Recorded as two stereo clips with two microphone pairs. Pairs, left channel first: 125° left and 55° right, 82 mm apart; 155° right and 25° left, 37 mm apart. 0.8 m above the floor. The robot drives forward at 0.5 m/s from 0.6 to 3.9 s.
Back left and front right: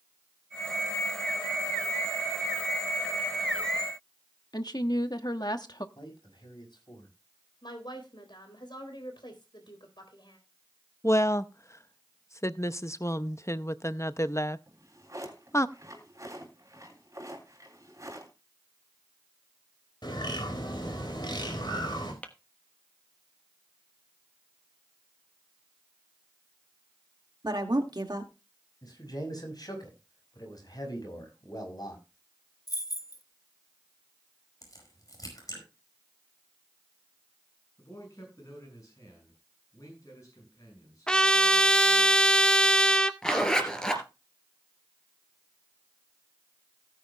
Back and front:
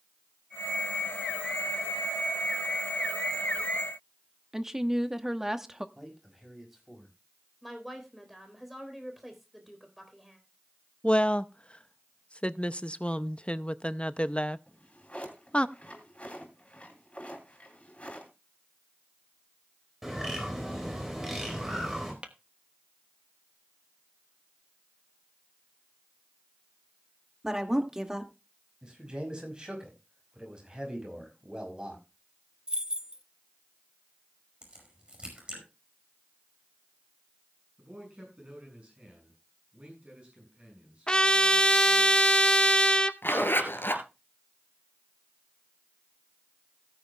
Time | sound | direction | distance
4.5 | a woman speaking | 105° left | 1.0 m
6.0 | a man speaking | 105° left | 6 m
7.6 | a woman speaking | 110° left | 4 m
11.0 | a woman speaking | 160° left | 0.6 m
14.7 | a drawer | 100° right | 3.5 m
20.0 | a bird | 105° left | 4 m
22.2 | tapping | 65° left | 1.1 m
27.4 | a woman speaking | 50° right | 1.8 m
28.8 | a man speaking | 90° left | 5.5 m
32.7 | keys jangling | 90° left | 0.8 m
34.6 | a crack | 85° left | 5 m
37.8 | a man speaking | 80° left | 6 m
41.1 | a trumpet | 170° right | 0.7 m
43.2 | a zipper | 150° right | 2.5 m